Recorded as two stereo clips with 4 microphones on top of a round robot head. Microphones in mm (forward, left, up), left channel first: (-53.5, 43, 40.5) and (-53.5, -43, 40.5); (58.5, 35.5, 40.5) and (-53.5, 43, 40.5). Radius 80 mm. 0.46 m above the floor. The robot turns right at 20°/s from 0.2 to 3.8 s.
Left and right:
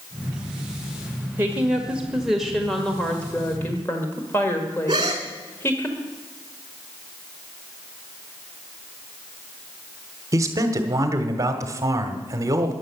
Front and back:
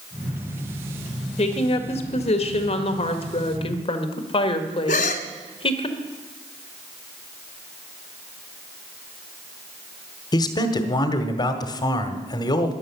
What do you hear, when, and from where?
1.4 s a woman speaking: 20° right, 1.7 m; by 5.9 s 25° left, 1.7 m
4.9 s a gasp: 30° right, 0.9 m
10.3 s a man speaking: 45° right, 1.3 m